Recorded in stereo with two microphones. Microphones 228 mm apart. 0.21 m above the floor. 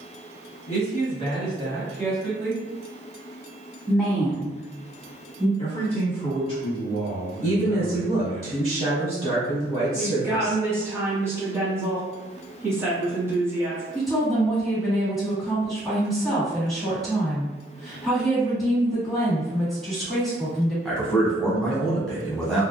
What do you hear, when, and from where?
0.7 s a man speaking: 35° left (ahead or behind), 1.9 m; by 2.6 s 5° right (ahead or behind), 1.6 m
3.9 s a woman speaking: 5° left (ahead or behind), 1.1 m
5.6 s a man speaking: 25° left (ahead or behind), 1.5 m
7.4 s a woman speaking: 25° right (ahead or behind), 1.2 m
9.9 s a woman speaking: 10° right (ahead or behind), 1.0 m
13.9 s a woman speaking: centre (ahead or behind), 1.8 m
20.9 s a man speaking: 5° left (ahead or behind), 1.1 m